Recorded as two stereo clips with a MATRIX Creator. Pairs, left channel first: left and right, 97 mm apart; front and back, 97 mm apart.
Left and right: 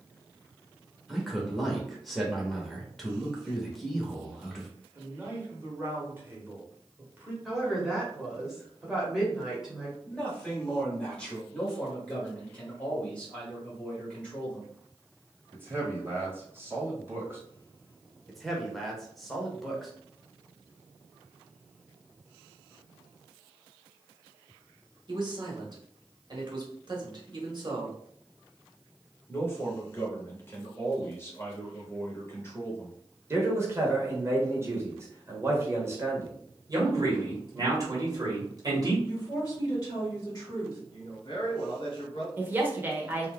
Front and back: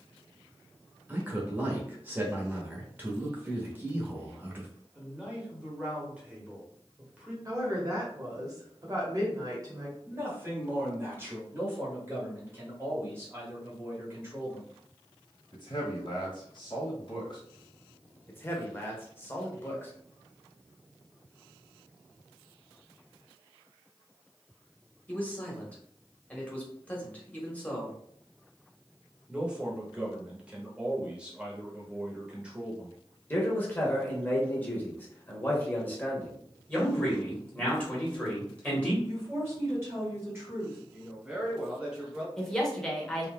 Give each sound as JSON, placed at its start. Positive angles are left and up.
{"t": 1.1, "sound": "a man speaking", "azimuth_deg": 180, "distance_m": 0.9}
{"t": 5.0, "sound": "a man speaking", "azimuth_deg": -120, "distance_m": 1.0}
{"t": 7.5, "sound": "a woman speaking", "azimuth_deg": -170, "distance_m": 1.0}
{"t": 10.1, "sound": "a man speaking", "azimuth_deg": 155, "distance_m": 1.2}
{"t": 11.5, "sound": "a man speaking", "azimuth_deg": 155, "distance_m": 1.5}
{"t": 15.5, "sound": "a man speaking", "azimuth_deg": -25, "distance_m": 1.5}
{"t": 18.3, "sound": "a man speaking", "azimuth_deg": 5, "distance_m": 0.8}
{"t": 25.1, "sound": "a man speaking", "azimuth_deg": -70, "distance_m": 1.1}
{"t": 29.3, "sound": "a man speaking", "azimuth_deg": 115, "distance_m": 1.0}
{"t": 33.3, "sound": "a man speaking", "azimuth_deg": -55, "distance_m": 0.9}
{"t": 36.7, "sound": "a man speaking", "azimuth_deg": -65, "distance_m": 1.6}
{"t": 39.0, "sound": "a woman speaking", "azimuth_deg": 125, "distance_m": 1.8}
{"t": 40.9, "sound": "a man speaking", "azimuth_deg": 105, "distance_m": 1.7}
{"t": 42.4, "sound": "a woman speaking", "azimuth_deg": -75, "distance_m": 0.8}